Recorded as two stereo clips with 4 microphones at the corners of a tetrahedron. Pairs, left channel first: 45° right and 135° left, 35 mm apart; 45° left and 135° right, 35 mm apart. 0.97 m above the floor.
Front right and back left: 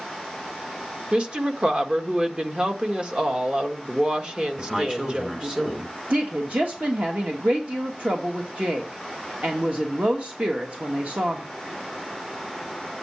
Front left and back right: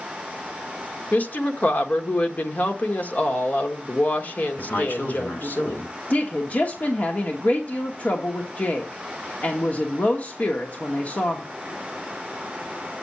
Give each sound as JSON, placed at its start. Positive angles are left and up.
{"t": 1.1, "sound": "a woman speaking", "azimuth_deg": 75, "distance_m": 1.3}
{"t": 4.6, "sound": "a man speaking", "azimuth_deg": 70, "distance_m": 3.0}
{"t": 6.1, "sound": "a woman speaking", "azimuth_deg": 85, "distance_m": 1.3}